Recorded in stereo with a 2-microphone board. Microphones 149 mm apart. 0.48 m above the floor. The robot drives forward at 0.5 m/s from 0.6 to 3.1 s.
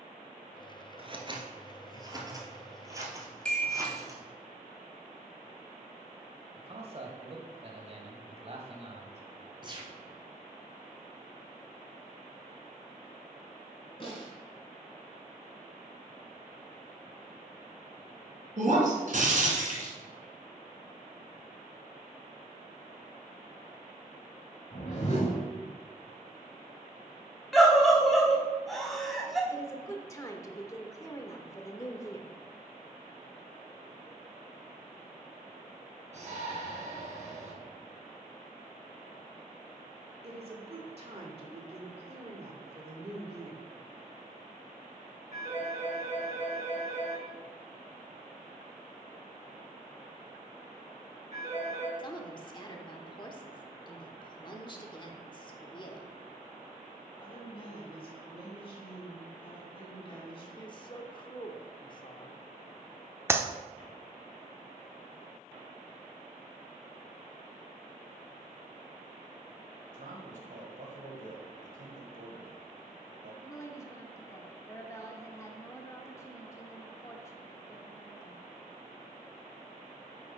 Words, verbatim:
Cancer looked at them with laughing eyes. What? It's a good time to begin clearing up for the new year. It is a good time to begin clearing up for the new year. Some of them scattered about the horses and then plunged again, squealing. Other melodies cringed in at an epidemic. It's so cruel, Masar. Drum was called Buffalo Bill, the king of Borderville. All Emily was willing to go. Arabella had had no other opportunity in her fortune before marrying.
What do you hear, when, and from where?
1.0 s scissors: 35° right (ahead or behind), 1.3 m; by 4.2 s 20° right (ahead or behind), 2 m
3.5 s a chime: 5° left (ahead or behind), 2 m
6.6 s a man speaking: 45° right (ahead or behind), 1.8 m
9.6 s a gunshot: 30° right (ahead or behind), 2 m
14.0 s a snare drum: 35° left (ahead or behind), 3.5 m
18.6 s breaking glass: 60° right (ahead or behind), 3 m
24.7 s a whoosh: 50° left (ahead or behind), 1.5 m
27.5 s a scream: centre (ahead or behind), 2.5 m
29.5 s a woman speaking: 20° left (ahead or behind), 1.0 m
36.1 s a shout: 50° right (ahead or behind), 4 m
40.2 s a woman speaking: 45° right (ahead or behind), 1.7 m
45.3 s a phone ringing: 55° right (ahead or behind), 4.5 m
52.0 s a woman speaking: 30° left (ahead or behind), 1.0 m
57.2 s a woman speaking: 35° left (ahead or behind), 3.5 m
60.6 s a man speaking: 30° left (ahead or behind), 0.9 m
63.3 s a clap: 15° right (ahead or behind), 0.6 m
69.9 s a man speaking: 70° right (ahead or behind), 2 m
73.4 s a woman speaking: 20° left (ahead or behind), 1.2 m